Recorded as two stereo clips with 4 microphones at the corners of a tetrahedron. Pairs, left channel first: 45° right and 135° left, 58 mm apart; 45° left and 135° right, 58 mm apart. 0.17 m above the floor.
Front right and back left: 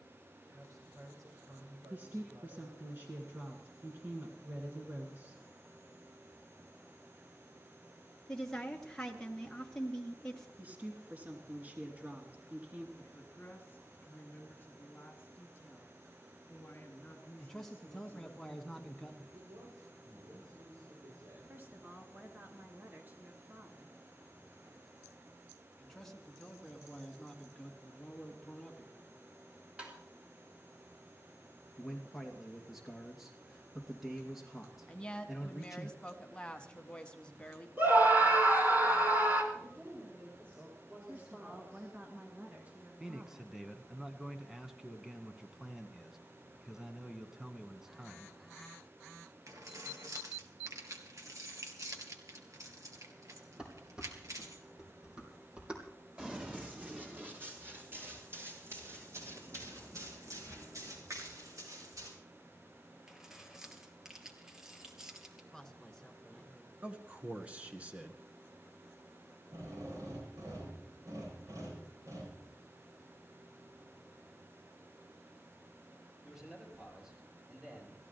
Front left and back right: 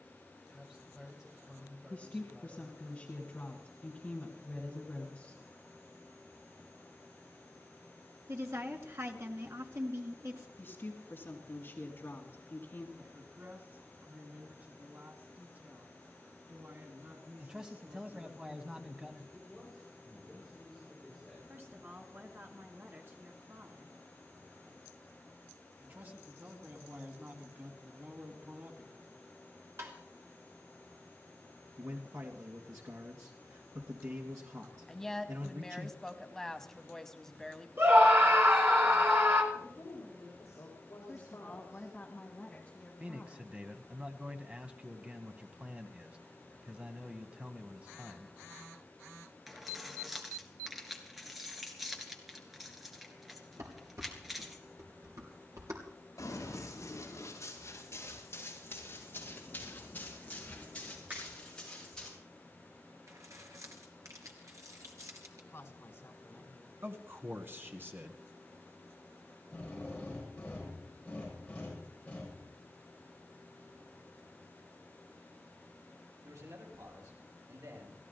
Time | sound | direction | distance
0.5 | a man speaking | 140° left | 8 m
1.9 | a woman speaking | 100° left | 2.0 m
8.3 | a woman speaking | 120° right | 2 m
10.6 | a woman speaking | 80° left | 2.5 m
13.0 | a woman speaking | 95° right | 3 m
17.4 | a man speaking | 110° right | 1.2 m
19.3 | a man speaking | 135° left | 8.5 m
21.5 | a woman speaking | 175° right | 2.5 m
25.8 | a man speaking | 120° right | 2 m
29.8 | tapping | 160° right | 3 m
31.8 | a man speaking | 140° right | 2.5 m
34.9 | a woman speaking | 30° right | 1.0 m
37.8 | a scream | 175° right | 5 m
39.5 | a woman speaking | 75° left | 6.5 m
41.1 | a woman speaking | 95° left | 2 m
43.0 | a man speaking | 155° right | 1.2 m
49.5 | keys jangling | 140° left | 2.5 m
53.6 | dishes clattering | 155° right | 3.5 m
56.2 | running footsteps | 65° left | 6.5 m
61.1 | a finger snap | 165° left | 6 m
63.1 | keys jangling | 145° right | 2 m
65.5 | a woman speaking | 35° left | 1.9 m
66.8 | a man speaking | 165° right | 1.6 m
69.5 | a drill | 115° left | 8.5 m
76.2 | a man speaking | 140° right | 7 m